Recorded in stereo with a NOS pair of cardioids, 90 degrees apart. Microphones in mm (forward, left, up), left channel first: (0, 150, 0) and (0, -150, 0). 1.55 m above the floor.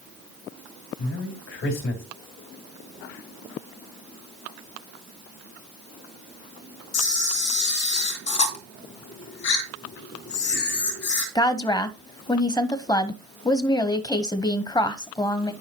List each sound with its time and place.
1.0 s a man speaking: 65° left, 3 m
6.9 s a camera shutter: 60° left, 2.5 m
11.3 s a woman speaking: 15° left, 0.8 m